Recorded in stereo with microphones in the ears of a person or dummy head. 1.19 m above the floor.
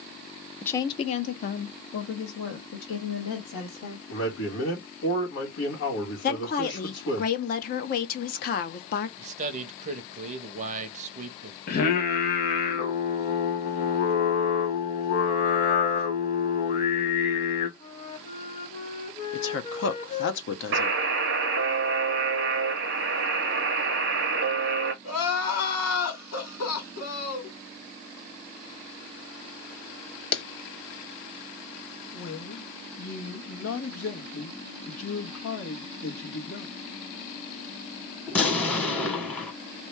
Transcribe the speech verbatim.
A change began to come over his work, which gave him immense satisfaction. It might be a minute, or it might be an hour before then the quietly, fish would swim. Graham led her away to his car with Bart. He studied critically the wide sweep of... It's her cook. That's what does it. Not exactly, but you implied that you did not.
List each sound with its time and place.
0.6 s a woman speaking: 5° left (ahead or behind), 0.5 m; by 4.0 s 85° left, 1.8 m
4.1 s a man speaking: 75° left (ahead or behind), 1.8 m
6.2 s a woman speaking: 45° left (ahead or behind), 0.6 m
9.2 s a man speaking: 40° right (ahead or behind), 0.6 m
11.7 s singing: 50° left (ahead or behind), 1.0 m
17.8 s a flute: 40° left (ahead or behind), 0.8 m
19.3 s a woman speaking: 55° left (ahead or behind), 0.8 m
20.7 s a buzzer: 55° right (ahead or behind), 0.7 m
25.0 s crying: 80° left, 2 m
30.3 s a clap: 30° left (ahead or behind), 1.3 m
32.1 s a man speaking: 80° left, 1.5 m
38.3 s an explosion: 5° left (ahead or behind), 0.9 m